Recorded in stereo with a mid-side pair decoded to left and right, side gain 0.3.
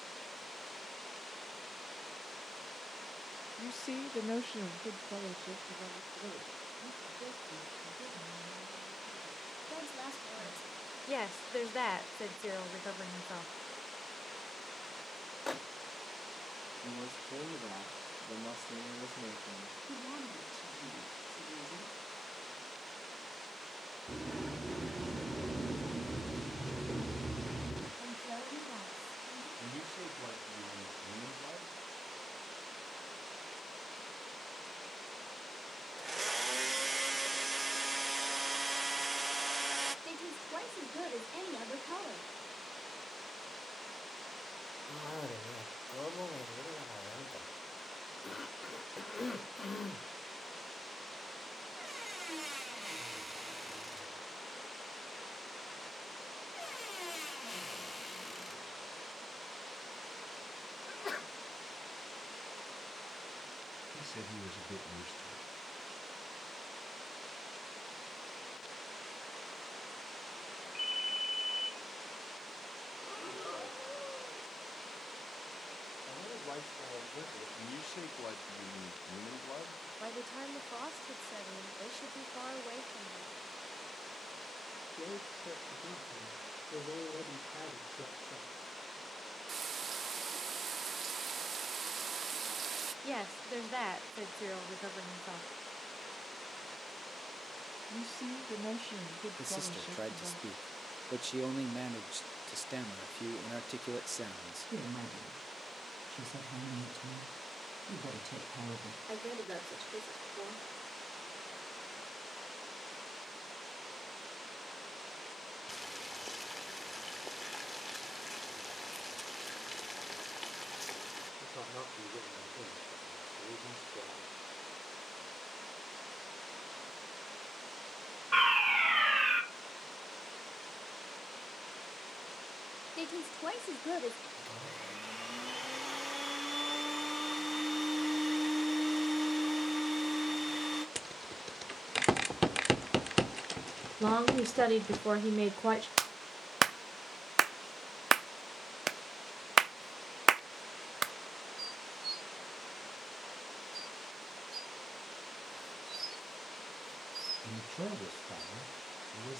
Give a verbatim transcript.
You see, the notion of good fellowship develops early. Those last words. Yes, there's that, said Cyril, recovering himself. And was clearly that the Mustang was making. He wanted it to be, said Lizzie. And so he was. When you say like you mean human blood? They taste twice as good as any other color. Madre mía, cómo me duele la garganta. He said he was a bit used to it. When you say blood, do you mean human blood? By the time the frost had set in, they should be far away from it. Jake took Ethan was already carried to excess. Yes, there's that, said Cyril, recovering himself. You see, the notion of good The sister tried to speak, but she only managed to stammer a few inarticulate sounds. Here, my dear. She said handing it to me. You better take care of it. I've read about such cases before. This ought not be written in ink, but in Susan's scribe. They taste twice as good as... Long he studied before he made quite... In Travis' time,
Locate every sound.
3.6 s a woman speaking: 65° left, 0.7 m; by 10.7 s 65° right, 4.5 m
9.7 s a woman speaking: 5° left, 3 m
11.1 s a woman speaking: 30° left, 1.0 m
15.5 s a microwave: 20° left, 0.7 m
16.8 s a man speaking: 10° right, 4.5 m
19.9 s a woman speaking: 10° right, 5 m
24.1 s a sliding door: 25° right, 2 m
28.0 s a woman speaking: 20° right, 5 m
29.6 s a man speaking: 60° right, 3 m
36.0 s a blender: 30° right, 0.8 m
40.0 s a woman speaking: 20° right, 2.5 m
44.9 s a cough: 35° left, 2 m
51.8 s a squeak: 15° right, 3.5 m
56.5 s a squeak: 25° left, 1.4 m
60.9 s a sneeze: 50° left, 1.2 m
63.9 s a man speaking: 10° left, 4.5 m
70.8 s a ringtone: 5° left, 1.9 m
73.0 s breathing: 15° left, 2.5 m
76.1 s a man speaking: 50° left, 3 m
77.6 s a man speaking: 70° left, 0.9 m
80.0 s a woman speaking: 15° right, 0.8 m
85.0 s a man speaking: 35° left, 1.5 m
89.5 s frying: 70° right, 0.5 m
93.0 s a woman speaking: 5° right, 1.2 m
97.9 s a woman speaking: 10° right, 2 m
99.4 s a man speaking: 25° right, 0.6 m
104.7 s a woman speaking: 55° right, 2.5 m
109.1 s a woman speaking: 40° right, 4.5 m
115.7 s boiling: 5° left, 1.2 m
121.4 s a man speaking: 20° right, 4.5 m
128.3 s a fire alarm: 25° right, 4.5 m
133.0 s a woman speaking: 50° left, 0.9 m
134.4 s a blender: straight ahead, 5 m
140.9 s a rattle: 15° right, 0.9 m
144.0 s a woman speaking: 35° right, 1.2 m
146.0 s a clap: 65° right, 0.5 m
151.6 s dishes clattering: 60° right, 4 m
157.4 s a man speaking: 20° right, 1.7 m